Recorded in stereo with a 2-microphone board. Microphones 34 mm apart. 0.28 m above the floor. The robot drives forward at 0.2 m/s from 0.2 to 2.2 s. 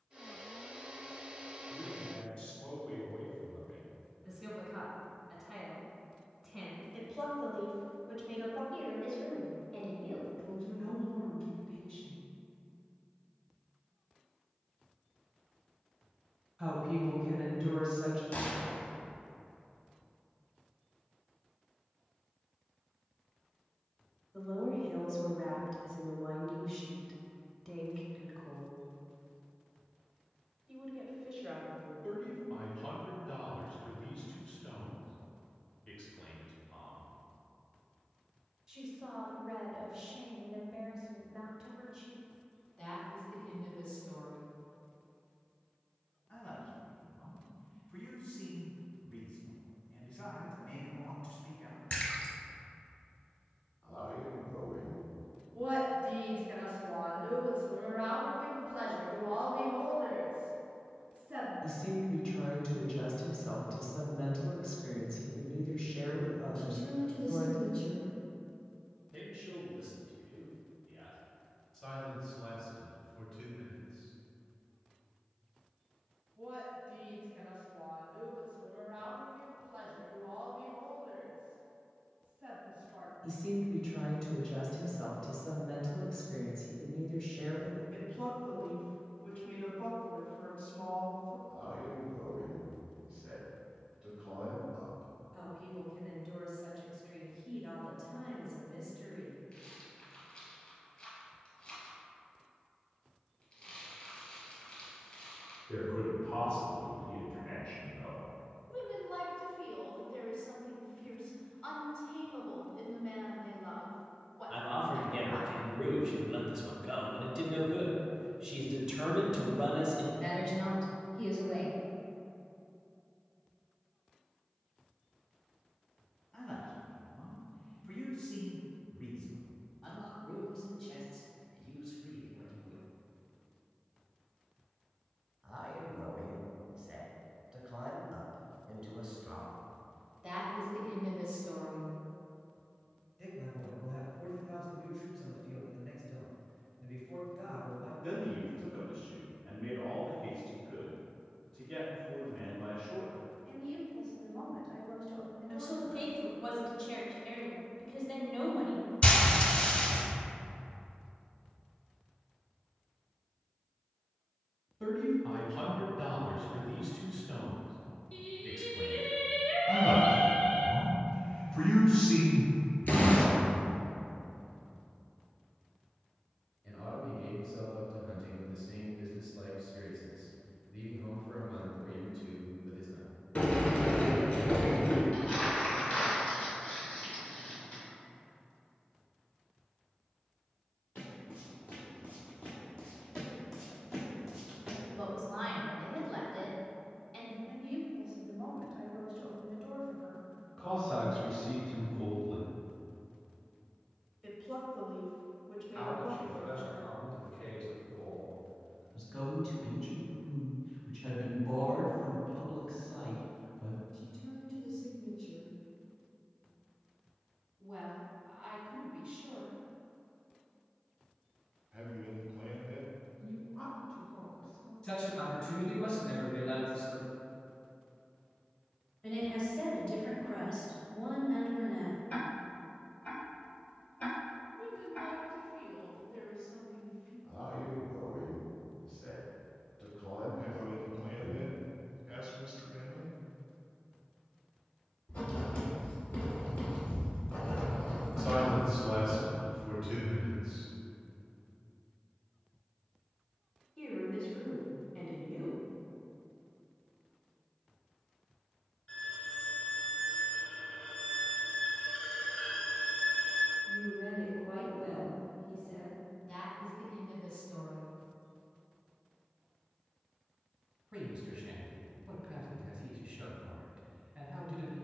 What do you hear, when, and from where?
1.7 s a man speaking: 35° left (ahead or behind), 1.0 m
4.2 s a woman speaking: 5° right (ahead or behind), 0.9 m
6.9 s a woman speaking: 10° left (ahead or behind), 0.9 m
8.7 s a woman speaking: 25° left (ahead or behind), 1.3 m
10.4 s a woman speaking: 25° left (ahead or behind), 1.3 m
16.6 s a woman speaking: 20° right (ahead or behind), 1.1 m
18.3 s a gunshot: 50° left (ahead or behind), 0.6 m
24.3 s a woman speaking: 10° left (ahead or behind), 0.9 m
30.7 s a woman speaking: 15° right (ahead or behind), 1.0 m
32.0 s a man speaking: 35° left (ahead or behind), 1.2 m
38.7 s a woman speaking: 15° right (ahead or behind), 0.9 m
42.8 s a woman speaking: 30° left (ahead or behind), 1.2 m
46.3 s a man speaking: 45° left (ahead or behind), 1.5 m
51.9 s a splash: 45° left (ahead or behind), 0.9 m
53.8 s a man speaking: 60° left (ahead or behind), 1.9 m
55.5 s a woman speaking: 45° right (ahead or behind), 1.8 m
61.6 s a woman speaking: 25° left (ahead or behind), 1.1 m
66.5 s a woman speaking: 30° left (ahead or behind), 1.6 m
69.1 s a man speaking: 15° right (ahead or behind), 1.2 m
71.7 s a man speaking: 15° left (ahead or behind), 1.1 m
76.4 s a woman speaking: 35° right (ahead or behind), 1.5 m
83.2 s a woman speaking: 20° left (ahead or behind), 1.1 m
87.9 s a woman speaking: 45° left (ahead or behind), 1.5 m
91.5 s a man speaking: 5° right (ahead or behind), 1.6 m
95.3 s a woman speaking: 5° left (ahead or behind), 1.2 m
99.5 s a rattle: 35° left (ahead or behind), 1.5 m
105.7 s a man speaking: 30° left (ahead or behind), 1.7 m
108.7 s a woman speaking: 40° left (ahead or behind), 1.1 m
114.5 s a man speaking: 15° right (ahead or behind), 1.1 m
120.2 s a woman speaking: 25° left (ahead or behind), 0.9 m
126.3 s a man speaking: 25° left (ahead or behind), 1.2 m
129.8 s a man speaking: 10° left (ahead or behind), 1.6 m
135.4 s a man speaking: 25° right (ahead or behind), 0.9 m
140.2 s a woman speaking: 15° right (ahead or behind), 1.2 m
143.2 s a man speaking: centre (ahead or behind), 1.4 m
148.0 s a man speaking: 10° left (ahead or behind), 1.5 m
153.4 s a woman speaking: 10° left (ahead or behind), 1.8 m
155.5 s a woman speaking: 25° left (ahead or behind), 0.9 m
159.0 s frying: 40° left (ahead or behind), 0.5 m
164.8 s a man speaking: 10° left (ahead or behind), 1.0 m
168.1 s singing: 55° left (ahead or behind), 1.2 m
169.7 s a man speaking: 20° left (ahead or behind), 0.9 m
172.9 s a gunshot: 65° left (ahead or behind), 0.8 m
176.6 s a man speaking: 10° left (ahead or behind), 1.7 m
183.3 s a sliding door: 55° left (ahead or behind), 1.1 m
185.1 s crumpling: 45° left (ahead or behind), 1.7 m
190.9 s footsteps: 75° left (ahead or behind), 1.6 m; by 194.8 s 10° right (ahead or behind), 1.6 m
194.9 s a woman speaking: 15° left (ahead or behind), 1.6 m
197.4 s a woman speaking: 15° right (ahead or behind), 1.2 m
200.6 s a man speaking: 10° left (ahead or behind), 1.1 m
204.2 s a woman speaking: 10° left (ahead or behind), 1.0 m
205.7 s a man speaking: 55° left (ahead or behind), 1.8 m
208.9 s a woman speaking: 15° left (ahead or behind), 1.6 m
213.9 s a woman speaking: 25° left (ahead or behind), 1.4 m
217.6 s a woman speaking: 25° right (ahead or behind), 1.5 m
221.7 s a man speaking: 30° right (ahead or behind), 1.3 m
223.2 s a woman speaking: 30° left (ahead or behind), 1.7 m
224.8 s a man speaking: 30° left (ahead or behind), 1.4 m
229.0 s a woman speaking: 30° left (ahead or behind), 1.1 m
232.1 s ticking: 40° left (ahead or behind), 1.4 m
234.5 s a woman speaking: 30° left (ahead or behind), 1.5 m
237.2 s a man speaking: 20° left (ahead or behind), 1.3 m
240.4 s a man speaking: 20° right (ahead or behind), 1.1 m
245.1 s writing: 65° left (ahead or behind), 1.9 m
248.2 s a man speaking: 5° right (ahead or behind), 1.5 m
253.8 s a woman speaking: 30° left (ahead or behind), 1.1 m
258.9 s a violin: 40° left (ahead or behind), 0.7 m
263.7 s a woman speaking: 30° left (ahead or behind), 1.1 m
266.3 s a woman speaking: 25° left (ahead or behind), 1.7 m
270.9 s a man speaking: 25° right (ahead or behind), 1.0 m